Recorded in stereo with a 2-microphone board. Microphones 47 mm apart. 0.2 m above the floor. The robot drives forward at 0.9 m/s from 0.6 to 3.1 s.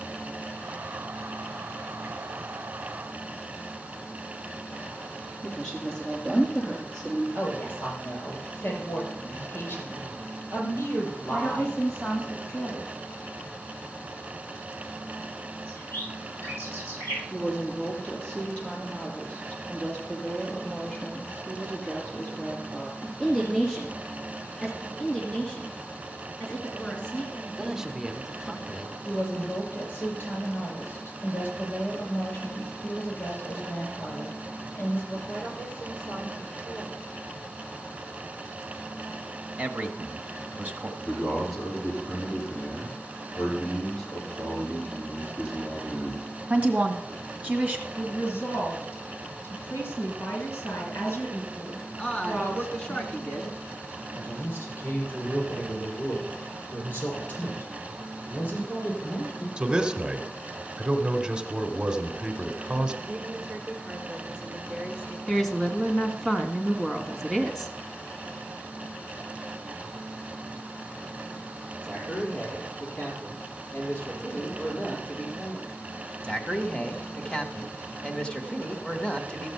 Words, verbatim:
Because she has it all done for her. So oh yes, I know. It's important occasionally. A mere lie. Why don't we sing songs of joy? He was invoked at sea time and harvest, and thus prevailed of motion through the depths of his grand thought. Indignation. As indignation. As if it were a sneaking. Then I should be able to calculate. He was invoked at sea time and harvest, and thus prevailed of motion through the depths of his grandfather. And his book, why don't we sing songs of joy? Everything was called. The gods of the primitive man are beings of quality and physiognomy. twenty-one. Jewish would resolve to place me by your side as your equal. Ah, he worked the shark, he did. At once he caved the real bank of the wood, where he saw a tent. Once he felt it come. So this night, I don't know just what it was in the paper that caused. There is little enough fun in the world as it is. Zachary Hay, the captain, and Mister Finney were not to be friendly. Zachary Hay, the captain, and Mister Finney were not to be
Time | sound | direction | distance
5.4 | a woman speaking | 15° left (ahead or behind) | 6.5 m
7.3 | a woman speaking | 45° left (ahead or behind) | 5 m
11.3 | a woman speaking | 20° left (ahead or behind) | 8 m
15.7 | a bird | 60° left (ahead or behind) | 8 m
17.3 | a woman speaking | 15° left (ahead or behind) | 6.5 m
23.0 | a woman speaking | 10° left (ahead or behind) | 4 m
24.8 | a woman speaking | 15° left (ahead or behind) | 2.5 m
27.6 | a man speaking | 10° right (ahead or behind) | 1.0 m
29.1 | a woman speaking | 45° left (ahead or behind) | 7 m
35.3 | a woman speaking | 40° left (ahead or behind) | 5 m
39.6 | a man speaking | 35° right (ahead or behind) | 1.2 m
41.0 | a man speaking | 10° left (ahead or behind) | 7 m
46.5 | a woman speaking | 30° right (ahead or behind) | 1.9 m
48.0 | a woman speaking | 55° left (ahead or behind) | 4 m
52.0 | a man speaking | 20° left (ahead or behind) | 2.5 m
54.1 | a man speaking | 40° left (ahead or behind) | 7 m
59.6 | a man speaking | 20° right (ahead or behind) | 1.0 m
63.1 | a woman speaking | 20° right (ahead or behind) | 3 m
65.3 | a woman speaking | centre (ahead or behind) | 1.6 m
71.8 | a man speaking | 30° left (ahead or behind) | 5.5 m
76.2 | a man speaking | 20° left (ahead or behind) | 1.0 m